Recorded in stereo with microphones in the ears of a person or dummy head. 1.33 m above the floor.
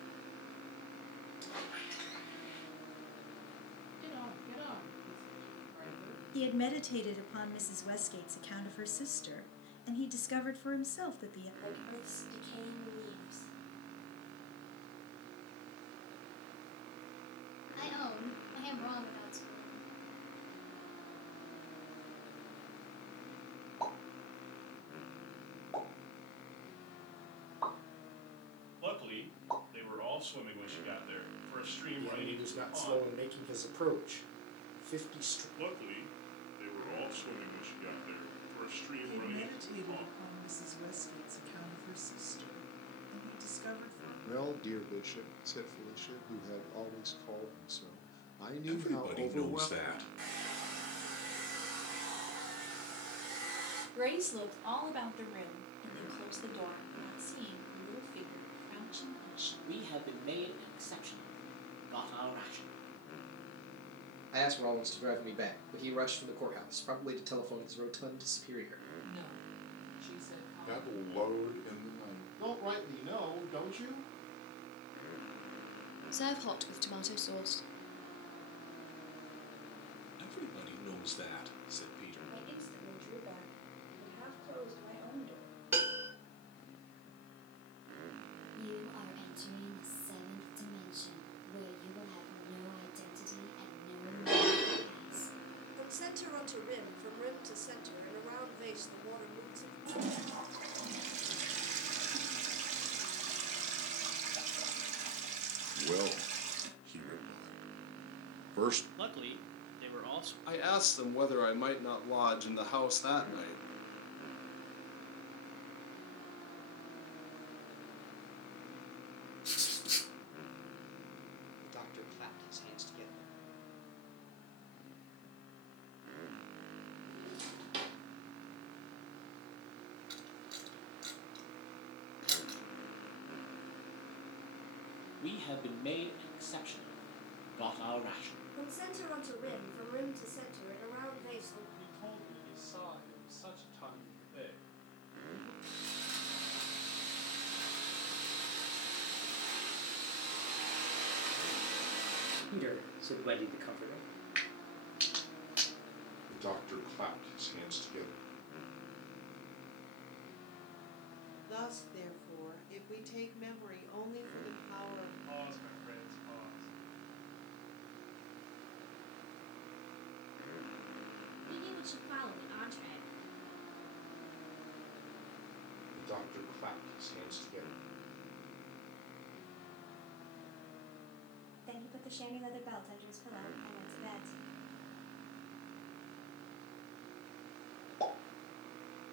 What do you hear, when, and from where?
1.4 s a squeak: 15° left (ahead or behind), 1.6 m
4.0 s a woman speaking: 30° right (ahead or behind), 1.8 m
6.3 s a woman speaking: 65° left (ahead or behind), 0.6 m
11.6 s a woman speaking: 25° left (ahead or behind), 1.8 m
17.8 s a woman speaking: 45° left (ahead or behind), 1.1 m
23.8 s a pop: centre (ahead or behind), 1.7 m
28.8 s a man speaking: 30° right (ahead or behind), 1.9 m
32.0 s a man speaking: 45° right (ahead or behind), 1.2 m
35.6 s a man speaking: 45° right (ahead or behind), 1.1 m
39.0 s a woman speaking: 70° right (ahead or behind), 1.2 m
44.2 s a man speaking: 15° left (ahead or behind), 0.5 m
48.7 s a man speaking: 50° left (ahead or behind), 0.7 m
50.2 s a hair dryer: 50° right (ahead or behind), 1.1 m
54.0 s a woman speaking: 15° right (ahead or behind), 1.7 m
59.6 s a man speaking: 65° right (ahead or behind), 0.8 m
64.3 s a man speaking: 20° right (ahead or behind), 0.8 m
69.0 s a woman speaking: centre (ahead or behind), 1.3 m
70.7 s a man speaking: 30° left (ahead or behind), 1.1 m
72.4 s a man speaking: 30° right (ahead or behind), 2 m
76.1 s a woman speaking: 60° left (ahead or behind), 0.6 m
80.2 s a man speaking: 30° left (ahead or behind), 1.2 m
82.3 s a woman speaking: 15° right (ahead or behind), 2 m
85.7 s a piano: 20° right (ahead or behind), 1.8 m
88.6 s a woman speaking: 20° right (ahead or behind), 1.4 m
94.3 s dishes clattering: 5° right (ahead or behind), 2.0 m
95.8 s a woman speaking: 55° right (ahead or behind), 1.1 m
99.8 s a toilet flushing: 45° right (ahead or behind), 0.9 m
105.7 s a man speaking: 60° right (ahead or behind), 0.6 m
109.0 s a man speaking: 70° right (ahead or behind), 0.6 m
110.5 s a man speaking: 70° left (ahead or behind), 0.6 m
119.4 s writing: 25° left (ahead or behind), 1.7 m
121.6 s a man speaking: 40° left (ahead or behind), 1.0 m
127.1 s a drawer: 40° right (ahead or behind), 1.1 m
130.1 s a camera shutter: 30° right (ahead or behind), 0.9 m
135.2 s a man speaking: 35° left (ahead or behind), 0.7 m
138.6 s a woman speaking: 5° right (ahead or behind), 1.6 m
141.8 s a man speaking: 10° left (ahead or behind), 1.2 m
145.6 s sawing: 35° right (ahead or behind), 1.0 m
152.5 s a man speaking: 60° right (ahead or behind), 0.8 m
154.3 s a crack: 5° right (ahead or behind), 2.0 m
156.3 s a man speaking: 25° right (ahead or behind), 1.6 m
161.5 s a woman speaking: 55° left (ahead or behind), 0.8 m
165.3 s a man speaking: 20° right (ahead or behind), 2.5 m
171.5 s a woman speaking: 45° right (ahead or behind), 0.7 m
176.0 s a man speaking: 25° right (ahead or behind), 1.8 m
181.7 s a woman speaking: 5° right (ahead or behind), 1.5 m
188.0 s a pop: 15° left (ahead or behind), 1.6 m